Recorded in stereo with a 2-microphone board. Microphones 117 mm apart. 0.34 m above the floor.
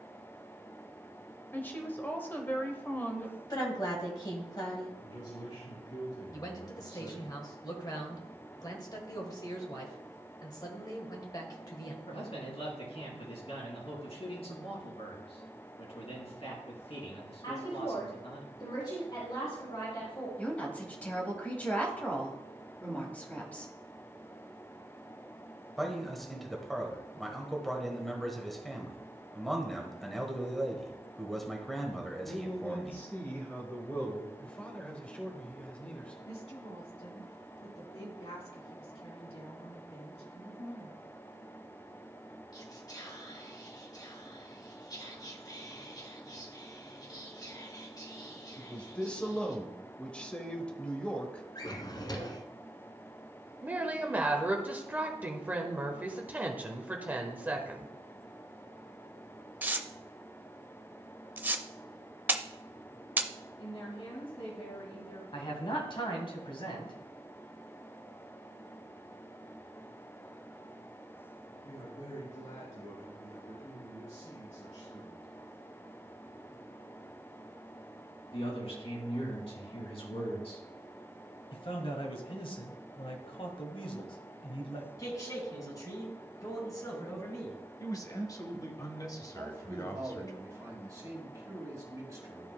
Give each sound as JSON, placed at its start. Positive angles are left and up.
{"t": 1.5, "sound": "a woman speaking", "side_deg": 15, "distance_m": 1.2}
{"t": 3.5, "sound": "a woman speaking", "side_deg": 35, "distance_m": 2.0}
{"t": 5.0, "sound": "a man speaking", "side_deg": 65, "distance_m": 3.5}
{"t": 6.3, "sound": "a man speaking", "side_deg": 35, "distance_m": 1.6}
{"t": 12.1, "sound": "a man speaking", "side_deg": 60, "distance_m": 3.5}
{"t": 17.4, "sound": "a woman speaking", "side_deg": 45, "distance_m": 3.0}
{"t": 20.4, "sound": "a woman speaking", "side_deg": 15, "distance_m": 1.7}
{"t": 25.8, "sound": "a man speaking", "side_deg": 0, "distance_m": 1.2}
{"t": 32.2, "sound": "a man speaking", "side_deg": 20, "distance_m": 1.7}
{"t": 34.4, "sound": "a man speaking", "side_deg": 10, "distance_m": 0.9}
{"t": 36.2, "sound": "a woman speaking", "side_deg": 60, "distance_m": 3.0}
{"t": 42.5, "sound": "whispering", "side_deg": 35, "distance_m": 2.5}
{"t": 48.6, "sound": "a man speaking", "side_deg": 10, "distance_m": 1.0}
{"t": 51.5, "sound": "a drawer", "side_deg": 35, "distance_m": 0.9}
{"t": 53.6, "sound": "a woman speaking", "side_deg": -15, "distance_m": 1.0}
{"t": 59.6, "sound": "tearing paper", "side_deg": -15, "distance_m": 0.5}
{"t": 63.6, "sound": "a woman speaking", "side_deg": 50, "distance_m": 2.0}
{"t": 65.3, "sound": "a man speaking", "side_deg": 45, "distance_m": 2.0}
{"t": 71.6, "sound": "a man speaking", "side_deg": 75, "distance_m": 3.5}
{"t": 78.3, "sound": "a man speaking", "side_deg": 55, "distance_m": 3.5}
{"t": 81.5, "sound": "a man speaking", "side_deg": 50, "distance_m": 1.5}
{"t": 85.0, "sound": "a man speaking", "side_deg": 30, "distance_m": 3.0}
{"t": 87.8, "sound": "a man speaking", "side_deg": 30, "distance_m": 1.2}
{"t": 89.3, "sound": "a man speaking", "side_deg": -25, "distance_m": 2.5}